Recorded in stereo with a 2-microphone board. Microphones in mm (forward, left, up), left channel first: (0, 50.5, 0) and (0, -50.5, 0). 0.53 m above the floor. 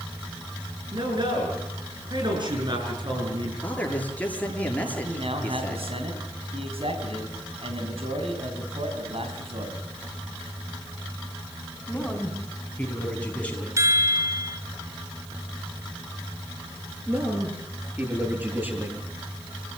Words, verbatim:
No, no. Pray don't shoot him after telling me. Father has just sent me a message. We now have said. the Senate, the Executive, and the majority of the court of last resort. None. He delivered judicially. None. He delivered judicially.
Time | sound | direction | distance
0.9 | a man speaking | 50° right (ahead or behind) | 8 m
3.6 | a man speaking | 15° left (ahead or behind) | 7.5 m
5.0 | a man speaking | 65° right (ahead or behind) | 5 m
11.9 | a man speaking | 15° left (ahead or behind) | 5.5 m
13.8 | a chime | 30° right (ahead or behind) | 1.5 m
17.1 | a man speaking | 20° right (ahead or behind) | 8.5 m